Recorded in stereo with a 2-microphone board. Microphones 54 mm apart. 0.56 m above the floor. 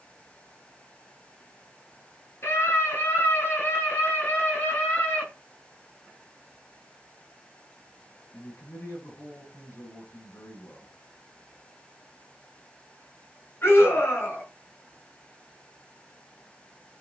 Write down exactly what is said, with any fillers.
In the committee of the whole, things are working very well.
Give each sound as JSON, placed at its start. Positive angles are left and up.
{"t": 2.4, "sound": "a scream", "side_deg": 50, "distance_m": 6.5}
{"t": 8.3, "sound": "a man speaking", "side_deg": 45, "distance_m": 7.0}
{"t": 13.6, "sound": "a scream", "side_deg": 45, "distance_m": 6.0}